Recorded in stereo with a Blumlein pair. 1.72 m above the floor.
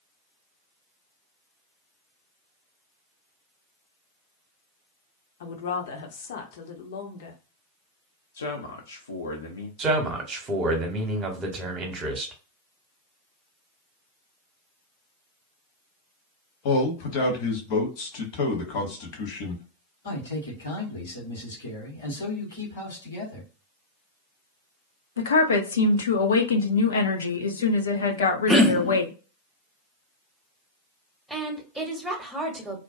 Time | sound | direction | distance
5.4 | a woman speaking | 55° left | 0.7 m
8.4 | a man speaking | 70° left | 0.6 m
9.8 | a man speaking | 25° right | 0.9 m
16.6 | a man speaking | 50° left | 1.0 m
20.1 | a man speaking | 70° left | 1.3 m
25.2 | a woman speaking | 70° left | 0.5 m
28.5 | throat clearing | 5° right | 0.5 m
31.3 | a woman speaking | 10° right | 0.9 m